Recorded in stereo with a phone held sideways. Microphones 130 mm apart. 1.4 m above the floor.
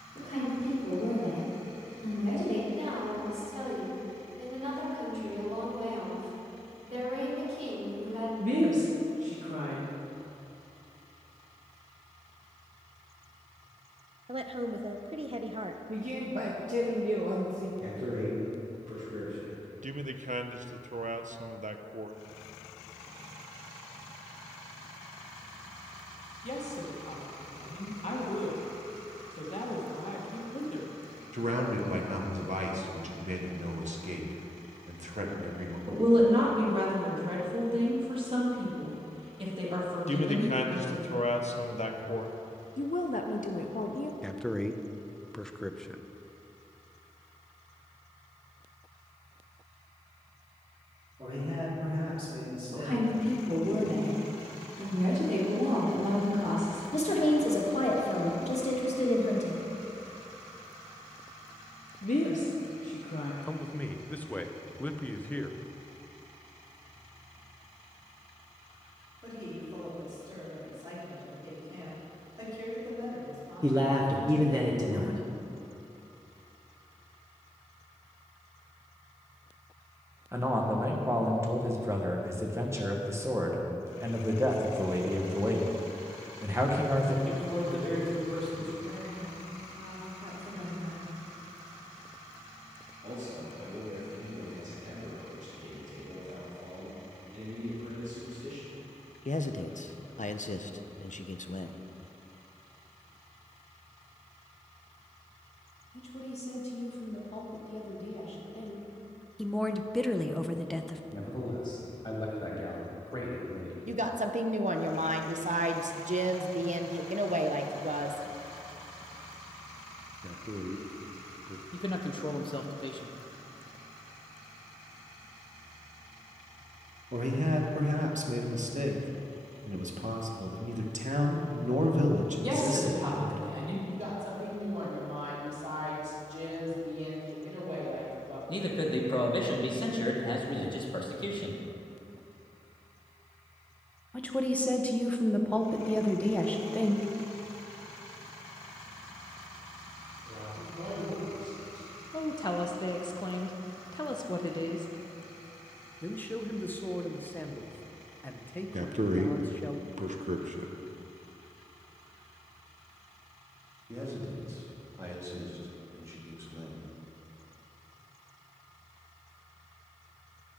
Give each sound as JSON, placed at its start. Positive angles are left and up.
{"t": 0.1, "sound": "a woman speaking", "side_deg": 85, "distance_m": 3.5}
{"t": 2.7, "sound": "a woman speaking", "side_deg": -55, "distance_m": 3.5}
{"t": 8.4, "sound": "a woman speaking", "side_deg": -75, "distance_m": 1.5}
{"t": 14.3, "sound": "a woman speaking", "side_deg": -45, "distance_m": 0.6}
{"t": 15.9, "sound": "a man speaking", "side_deg": -75, "distance_m": 1.1}
{"t": 17.8, "sound": "a man speaking", "side_deg": -75, "distance_m": 3.0}
{"t": 19.8, "sound": "a man speaking", "side_deg": -70, "distance_m": 0.6}
{"t": 26.4, "sound": "a woman speaking", "side_deg": 60, "distance_m": 1.5}
{"t": 31.3, "sound": "a man speaking", "side_deg": -65, "distance_m": 1.3}
{"t": 35.9, "sound": "a woman speaking", "side_deg": -40, "distance_m": 2.0}
{"t": 40.1, "sound": "a man speaking", "side_deg": 60, "distance_m": 0.9}
{"t": 42.8, "sound": "a woman speaking", "side_deg": 80, "distance_m": 0.6}
{"t": 44.2, "sound": "a man speaking", "side_deg": 5, "distance_m": 0.5}
{"t": 51.2, "sound": "a man speaking", "side_deg": -45, "distance_m": 4.0}
{"t": 52.7, "sound": "a woman speaking", "side_deg": -70, "distance_m": 3.5}
{"t": 56.9, "sound": "a woman speaking", "side_deg": 60, "distance_m": 1.7}
{"t": 62.0, "sound": "a woman speaking", "side_deg": 70, "distance_m": 0.9}
{"t": 63.4, "sound": "a man speaking", "side_deg": 10, "distance_m": 0.6}
{"t": 69.2, "sound": "a woman speaking", "side_deg": -30, "distance_m": 3.5}
{"t": 73.6, "sound": "a man speaking", "side_deg": -30, "distance_m": 1.0}
{"t": 80.3, "sound": "a man speaking", "side_deg": -20, "distance_m": 1.2}
{"t": 87.2, "sound": "a man speaking", "side_deg": 5, "distance_m": 3.5}
{"t": 88.8, "sound": "a woman speaking", "side_deg": -60, "distance_m": 3.0}
{"t": 93.0, "sound": "a man speaking", "side_deg": -75, "distance_m": 2.5}
{"t": 99.2, "sound": "a man speaking", "side_deg": 70, "distance_m": 0.6}
{"t": 105.9, "sound": "a woman speaking", "side_deg": 55, "distance_m": 1.9}
{"t": 109.4, "sound": "a woman speaking", "side_deg": 0, "distance_m": 0.6}
{"t": 111.1, "sound": "a man speaking", "side_deg": 40, "distance_m": 1.7}
{"t": 113.9, "sound": "a woman speaking", "side_deg": -70, "distance_m": 0.7}
{"t": 120.2, "sound": "a man speaking", "side_deg": -25, "distance_m": 0.7}
{"t": 121.7, "sound": "a man speaking", "side_deg": 40, "distance_m": 0.8}
{"t": 127.1, "sound": "a man speaking", "side_deg": -70, "distance_m": 1.1}
{"t": 132.4, "sound": "a woman speaking", "side_deg": -40, "distance_m": 2.5}
{"t": 133.9, "sound": "a woman speaking", "side_deg": -65, "distance_m": 3.0}
{"t": 138.5, "sound": "a man speaking", "side_deg": 35, "distance_m": 1.3}
{"t": 144.1, "sound": "a woman speaking", "side_deg": 10, "distance_m": 0.8}
{"t": 150.2, "sound": "a man speaking", "side_deg": -75, "distance_m": 2.5}
{"t": 152.1, "sound": "a woman speaking", "side_deg": 35, "distance_m": 0.8}
{"t": 156.0, "sound": "a man speaking", "side_deg": 15, "distance_m": 0.8}
{"t": 158.7, "sound": "a man speaking", "side_deg": -70, "distance_m": 0.8}
{"t": 163.9, "sound": "a man speaking", "side_deg": -20, "distance_m": 1.8}